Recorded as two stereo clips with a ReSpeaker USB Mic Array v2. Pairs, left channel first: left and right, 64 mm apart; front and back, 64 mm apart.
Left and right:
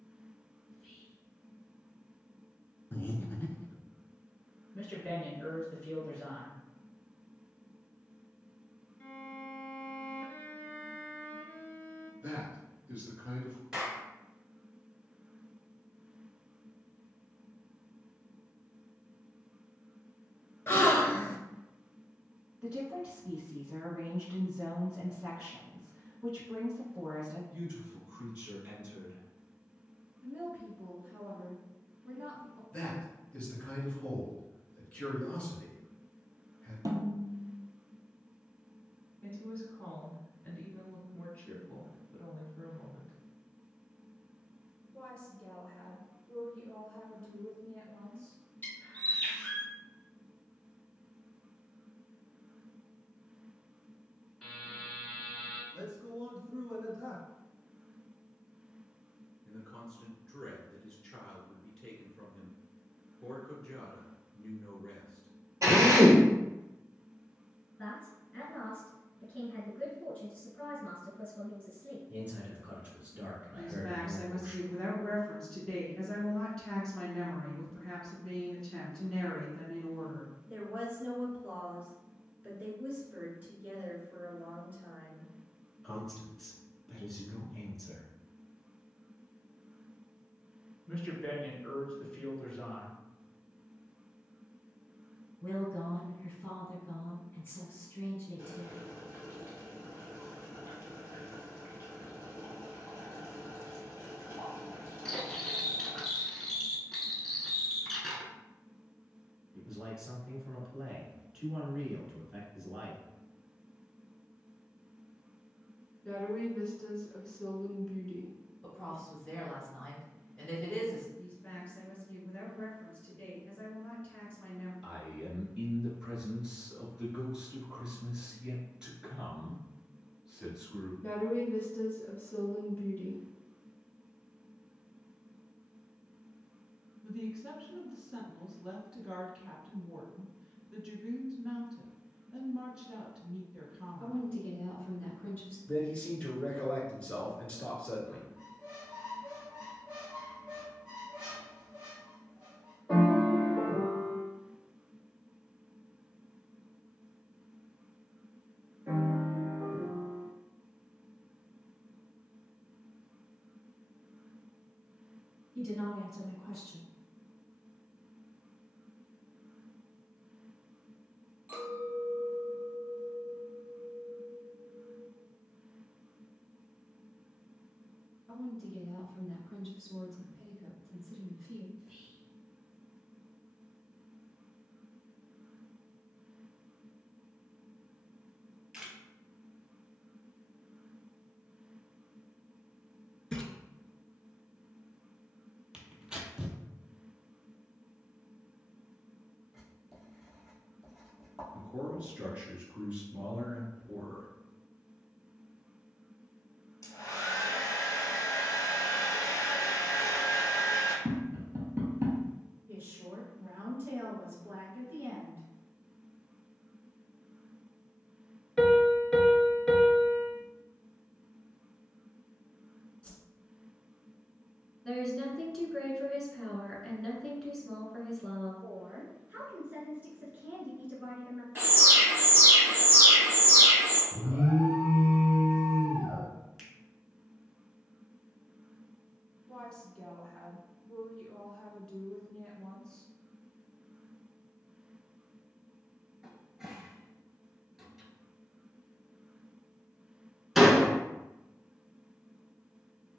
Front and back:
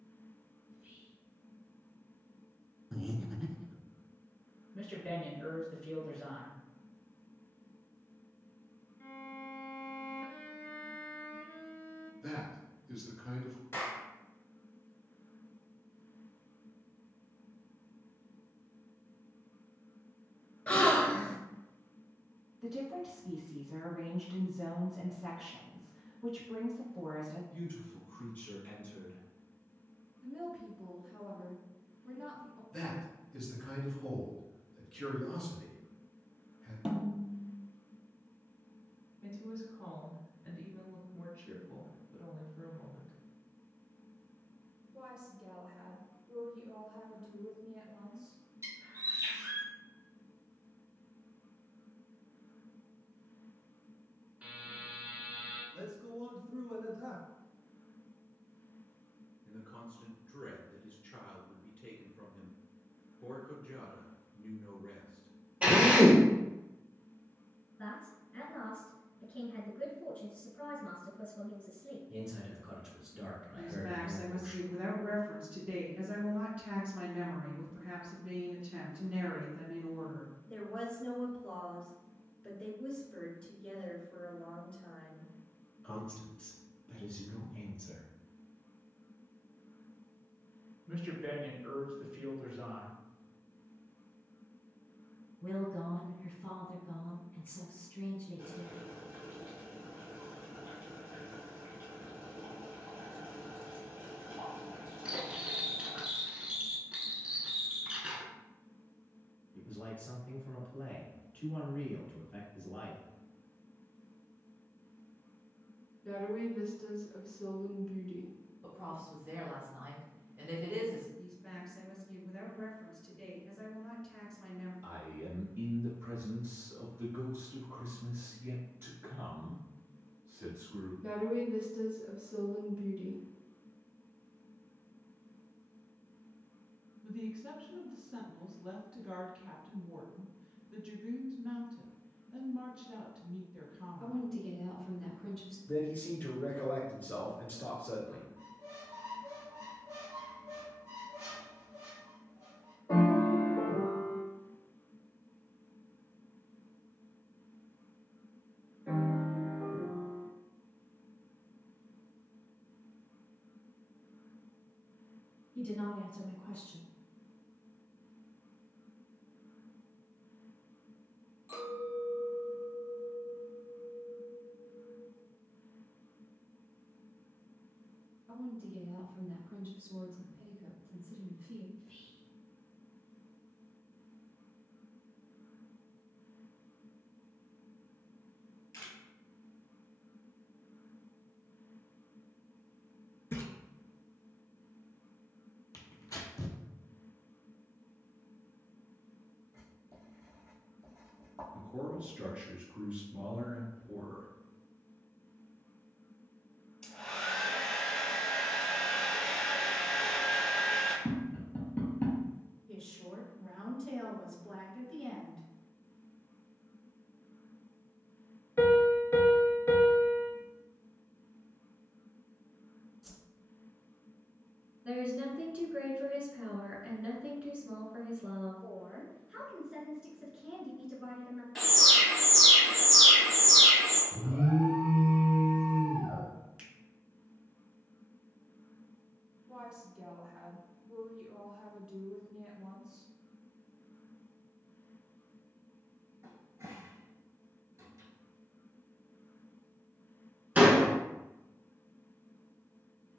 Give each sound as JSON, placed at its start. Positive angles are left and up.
{"t": 0.7, "sound": "whispering", "azimuth_deg": 180, "distance_m": 1.6}
{"t": 2.9, "sound": "breathing", "azimuth_deg": 100, "distance_m": 0.6}
{"t": 4.7, "sound": "a man speaking", "azimuth_deg": 60, "distance_m": 1.8}
{"t": 9.0, "sound": "a violin", "azimuth_deg": 40, "distance_m": 0.5}
{"t": 12.2, "sound": "a man speaking", "azimuth_deg": -100, "distance_m": 1.4}
{"t": 13.7, "sound": "a clap", "azimuth_deg": -15, "distance_m": 1.5}
{"t": 20.7, "sound": "a gasp", "azimuth_deg": 55, "distance_m": 0.5}
{"t": 22.6, "sound": "a woman speaking", "azimuth_deg": -105, "distance_m": 1.1}
{"t": 27.5, "sound": "a man speaking", "azimuth_deg": -30, "distance_m": 1.6}
{"t": 30.2, "sound": "a woman speaking", "azimuth_deg": -115, "distance_m": 1.2}
{"t": 32.7, "sound": "a man speaking", "azimuth_deg": 65, "distance_m": 1.5}
{"t": 36.9, "sound": "a snare drum", "azimuth_deg": -105, "distance_m": 0.7}
{"t": 39.2, "sound": "a woman speaking", "azimuth_deg": 45, "distance_m": 1.4}
{"t": 44.9, "sound": "a woman speaking", "azimuth_deg": 130, "distance_m": 1.2}
{"t": 48.6, "sound": "a bird", "azimuth_deg": 155, "distance_m": 1.4}
{"t": 54.4, "sound": "a buzzer", "azimuth_deg": 170, "distance_m": 1.2}
{"t": 55.7, "sound": "a man speaking", "azimuth_deg": -130, "distance_m": 1.2}
{"t": 59.5, "sound": "a man speaking", "azimuth_deg": 20, "distance_m": 1.4}
{"t": 65.6, "sound": "a drill", "azimuth_deg": -115, "distance_m": 1.0}
{"t": 67.8, "sound": "a man speaking", "azimuth_deg": 40, "distance_m": 2.0}
{"t": 72.1, "sound": "a man speaking", "azimuth_deg": -110, "distance_m": 1.5}
{"t": 73.5, "sound": "a woman speaking", "azimuth_deg": 160, "distance_m": 1.2}
{"t": 80.5, "sound": "a woman speaking", "azimuth_deg": -55, "distance_m": 1.6}
{"t": 85.8, "sound": "a woman speaking", "azimuth_deg": 10, "distance_m": 1.2}
{"t": 90.9, "sound": "a man speaking", "azimuth_deg": 145, "distance_m": 1.2}
{"t": 95.4, "sound": "a woman speaking", "azimuth_deg": 45, "distance_m": 1.5}
{"t": 98.4, "sound": "boiling", "azimuth_deg": -135, "distance_m": 1.7}
{"t": 105.0, "sound": "cutlery clinking", "azimuth_deg": 155, "distance_m": 0.6}
{"t": 109.5, "sound": "a man speaking", "azimuth_deg": -15, "distance_m": 1.3}
{"t": 116.0, "sound": "a woman speaking", "azimuth_deg": 45, "distance_m": 1.1}
{"t": 118.6, "sound": "a woman speaking", "azimuth_deg": 165, "distance_m": 1.8}
{"t": 121.2, "sound": "a woman speaking", "azimuth_deg": 70, "distance_m": 1.2}
{"t": 124.8, "sound": "a man speaking", "azimuth_deg": -165, "distance_m": 1.5}
{"t": 131.0, "sound": "a woman speaking", "azimuth_deg": 130, "distance_m": 1.5}
{"t": 137.0, "sound": "a woman speaking", "azimuth_deg": -145, "distance_m": 1.1}
{"t": 144.0, "sound": "a woman speaking", "azimuth_deg": 75, "distance_m": 1.2}
{"t": 145.7, "sound": "a man speaking", "azimuth_deg": 30, "distance_m": 1.2}
{"t": 148.4, "sound": "a squeak", "azimuth_deg": -165, "distance_m": 1.5}
{"t": 152.9, "sound": "a piano", "azimuth_deg": 5, "distance_m": 0.9}
{"t": 158.9, "sound": "a piano", "azimuth_deg": -115, "distance_m": 0.5}
{"t": 165.6, "sound": "a woman speaking", "azimuth_deg": 0, "distance_m": 1.7}
{"t": 171.5, "sound": "a clink", "azimuth_deg": -150, "distance_m": 1.5}
{"t": 178.3, "sound": "a woman speaking", "azimuth_deg": 180, "distance_m": 1.6}
{"t": 181.8, "sound": "whispering", "azimuth_deg": -30, "distance_m": 1.4}
{"t": 188.7, "sound": "a camera shutter", "azimuth_deg": -15, "distance_m": 1.0}
{"t": 193.3, "sound": "a splash", "azimuth_deg": 20, "distance_m": 0.5}
{"t": 195.7, "sound": "tearing paper", "azimuth_deg": -15, "distance_m": 0.7}
{"t": 199.5, "sound": "writing", "azimuth_deg": -175, "distance_m": 1.3}
{"t": 201.5, "sound": "a man speaking", "azimuth_deg": -135, "distance_m": 1.4}
{"t": 206.8, "sound": "a hair dryer", "azimuth_deg": 75, "distance_m": 0.9}
{"t": 211.1, "sound": "tapping", "azimuth_deg": -50, "distance_m": 0.8}
{"t": 212.7, "sound": "a woman speaking", "azimuth_deg": -75, "distance_m": 1.4}
{"t": 218.6, "sound": "a piano", "azimuth_deg": 15, "distance_m": 0.6}
{"t": 223.0, "sound": "a whoosh", "azimuth_deg": 90, "distance_m": 0.7}
{"t": 224.8, "sound": "a woman speaking", "azimuth_deg": 170, "distance_m": 1.1}
{"t": 228.6, "sound": "a woman speaking", "azimuth_deg": -115, "distance_m": 1.3}
{"t": 231.6, "sound": "an alarm", "azimuth_deg": -80, "distance_m": 1.7}
{"t": 234.1, "sound": "an alarm", "azimuth_deg": -125, "distance_m": 1.4}
{"t": 236.6, "sound": "a finger snap", "azimuth_deg": -160, "distance_m": 0.8}
{"t": 239.5, "sound": "a woman speaking", "azimuth_deg": 140, "distance_m": 1.0}
{"t": 246.2, "sound": "a cupboard door", "azimuth_deg": -170, "distance_m": 0.7}
{"t": 250.6, "sound": "a door slam", "azimuth_deg": -175, "distance_m": 0.8}